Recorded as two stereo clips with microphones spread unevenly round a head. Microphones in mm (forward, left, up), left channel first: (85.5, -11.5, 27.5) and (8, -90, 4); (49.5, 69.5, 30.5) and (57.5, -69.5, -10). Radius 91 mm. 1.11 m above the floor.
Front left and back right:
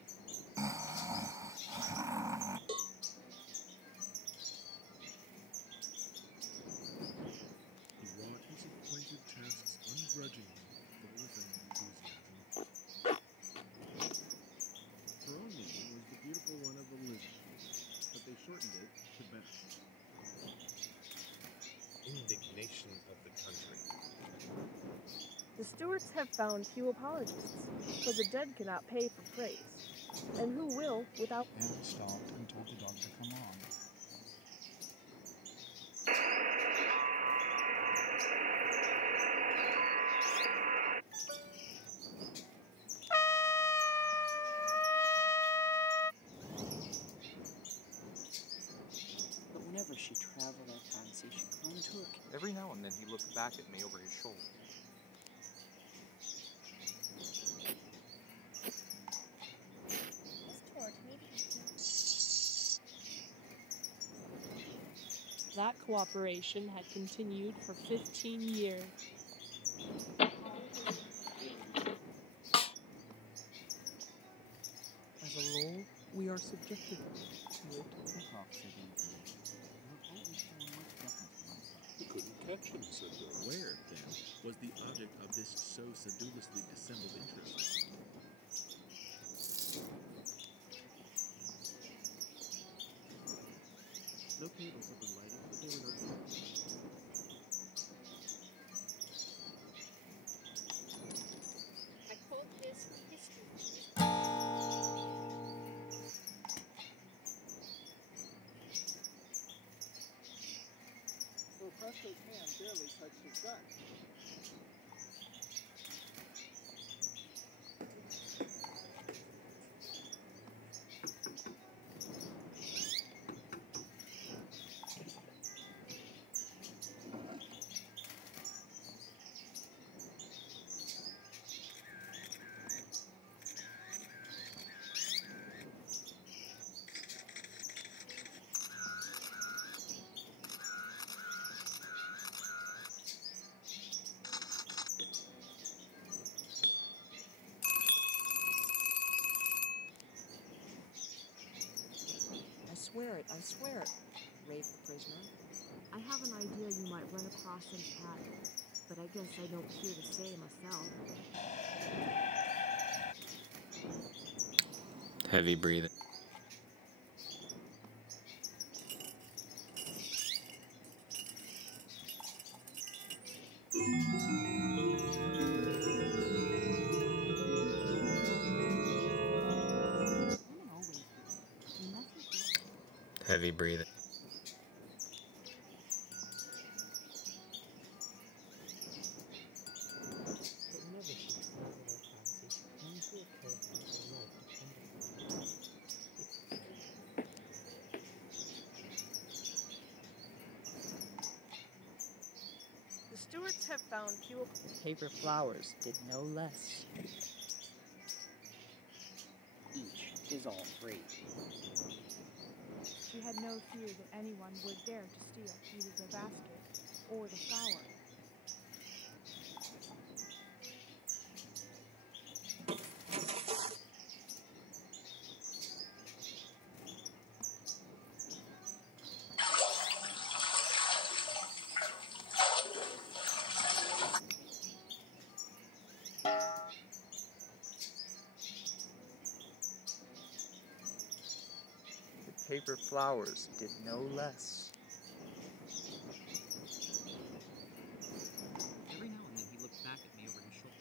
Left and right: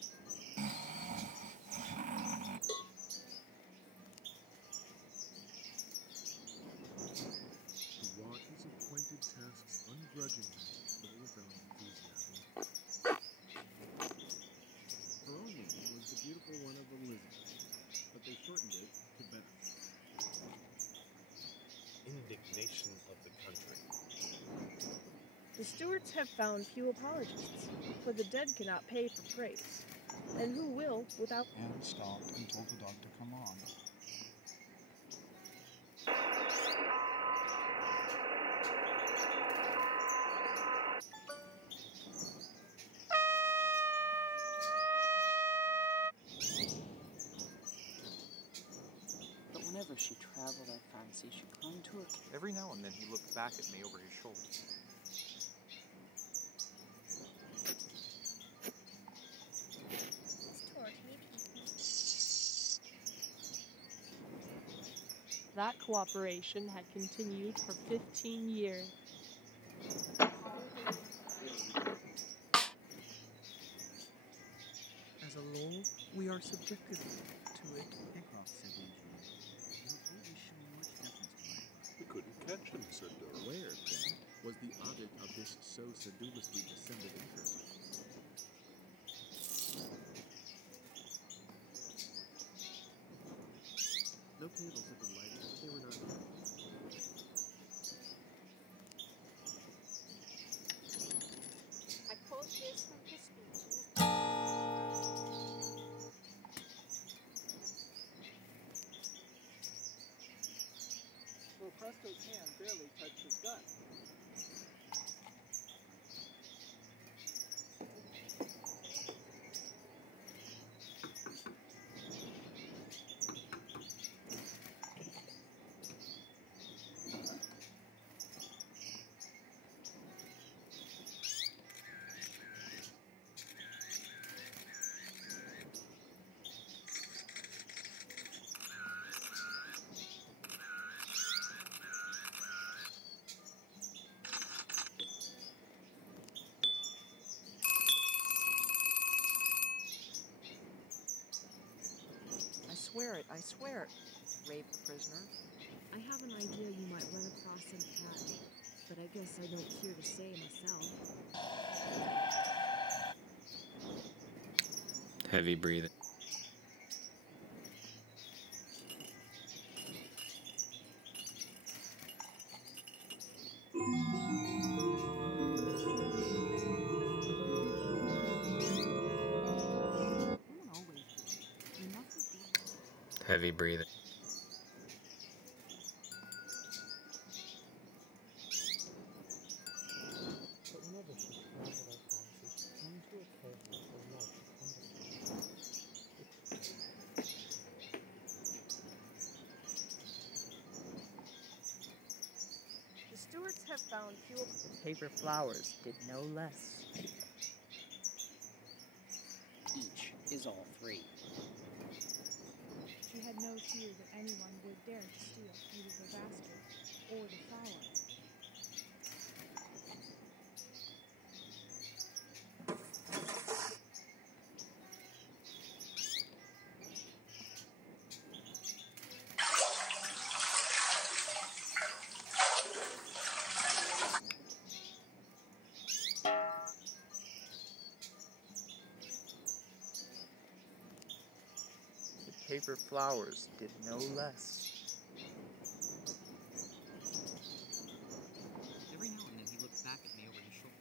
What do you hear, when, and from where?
0.6 s snoring: 80° right
2.7 s a cowbell: 160° left
8.0 s a man speaking: 160° right
12.6 s a zipper: 20° left
15.3 s a man speaking: 65° left
22.1 s a man speaking: 55° left
25.6 s a woman speaking: 150° left
31.5 s a man speaking: 60° left
36.1 s a buzzer: 150° right
41.1 s an alarm: 175° left
43.1 s a trumpet: 25° right
46.2 s a whoosh: 150° left
49.5 s a woman speaking: 35° left
52.3 s a man speaking: 20° right
57.6 s footsteps: 130° right; by 60.1 s 145° right
60.5 s a woman speaking: 95° left
61.8 s a rattle: 135° right
65.5 s a woman speaking: 165° right
70.2 s a door slam: 25° left
72.5 s a snare drum: 10° left
75.2 s a woman speaking: 110° left
78.1 s a man speaking: 120° left
82.0 s a man speaking: 170° left
83.4 s a man speaking: 155° right
89.3 s a dropped coin: 85° right
94.4 s a man speaking: 160° left
100.7 s a dropped coin: 115° left
102.1 s a woman speaking: 170° right
104.0 s a guitar: 80° left
106.6 s a door slam: 90° left
111.6 s a woman speaking: straight ahead
117.8 s footsteps: 150° right; by 120.7 s 165° right
121.0 s knocking: 90° left
125.0 s a gunshot: 65° left
126.9 s a drawer: 160° left
131.7 s a camera shutter: 80° left
138.5 s a camera shutter: 10° right
145.0 s a bell: 20° left
147.6 s a phone ringing: 80° left
152.7 s a woman speaking: 10° left
155.9 s a woman speaking: 145° left
161.3 s a shout: 40° left
164.6 s breathing: 115° right
168.8 s a clink: 170° right
173.7 s a chime: 155° right
180.5 s a woman speaking: 165° left
182.5 s breathing: 60° left
186.1 s a clink: 95° left
190.7 s a woman speaking: 150° right
196.5 s footsteps: 80° left; by 200.6 s 75° left
203.1 s a woman speaking: 45° right
204.6 s a woman speaking: 145° right
206.9 s a gunshot: 60° left
209.7 s a man speaking: 145° left
213.1 s a woman speaking: 55° right
222.6 s crushing: 150° right
229.4 s a splash: 5° right
234.3 s a finger snap: 15° left
236.2 s a snare drum: 85° left
242.3 s a woman speaking: 20° right
248.9 s a man speaking: 70° left